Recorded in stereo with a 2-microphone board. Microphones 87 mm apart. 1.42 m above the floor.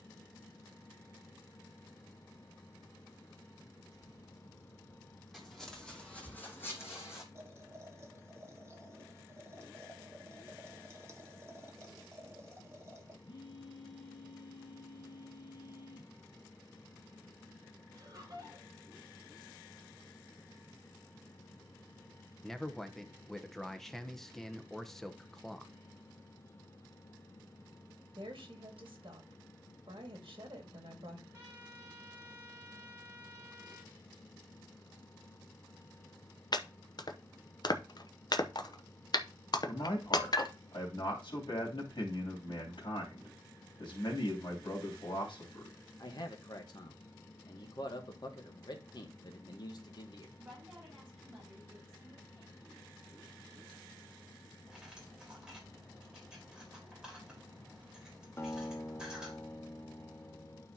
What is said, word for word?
Never wipe it with a dry chamois skin or silk cloth. There she had to stop, for I had shed it when I brought her. For my part, I have not so bad an opinion of mankind as many of my brother philosophers. I have it, cried Tom, and he caught up a bucket of red paint that had been used to give the... Run down and ask your mother to give us some more paint.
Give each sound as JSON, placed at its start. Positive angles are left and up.
{"t": 3.9, "sound": "footsteps", "side_deg": 45, "distance_m": 2.5}
{"t": 5.3, "sound": "footsteps", "side_deg": 0, "distance_m": 2.0}
{"t": 7.3, "sound": "boiling", "side_deg": -30, "distance_m": 1.1}
{"t": 13.3, "sound": "a phone buzzing", "side_deg": 60, "distance_m": 1.0}
{"t": 17.9, "sound": "laughter", "side_deg": -45, "distance_m": 4.0}
{"t": 22.4, "sound": "a man speaking", "side_deg": 5, "distance_m": 0.8}
{"t": 28.2, "sound": "a woman speaking", "side_deg": -75, "distance_m": 1.8}
{"t": 31.3, "sound": "a trumpet", "side_deg": -30, "distance_m": 4.0}
{"t": 36.5, "sound": "chopping", "side_deg": 50, "distance_m": 0.7}
{"t": 39.7, "sound": "a man speaking", "side_deg": 65, "distance_m": 3.0}
{"t": 46.0, "sound": "a man speaking", "side_deg": 55, "distance_m": 1.3}
{"t": 50.4, "sound": "a woman speaking", "side_deg": -20, "distance_m": 6.0}
{"t": 54.7, "sound": "cutlery clinking", "side_deg": -10, "distance_m": 3.5}
{"t": 58.4, "sound": "a guitar", "side_deg": 30, "distance_m": 1.1}